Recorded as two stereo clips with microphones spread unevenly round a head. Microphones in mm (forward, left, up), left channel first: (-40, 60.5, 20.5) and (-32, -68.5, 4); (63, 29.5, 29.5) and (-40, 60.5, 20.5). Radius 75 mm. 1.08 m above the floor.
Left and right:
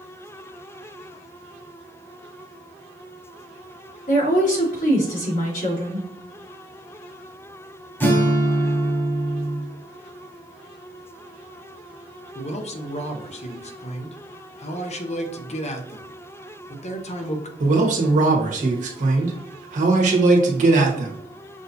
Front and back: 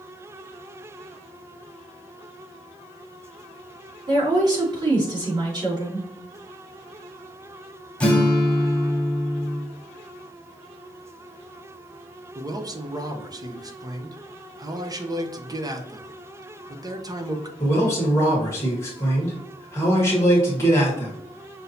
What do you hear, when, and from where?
4.1 s a woman speaking: 115° left, 2.5 m
8.0 s a guitar: 40° left, 1.0 m
12.3 s a man speaking: 120° left, 0.7 m
17.6 s a man speaking: 90° right, 1.3 m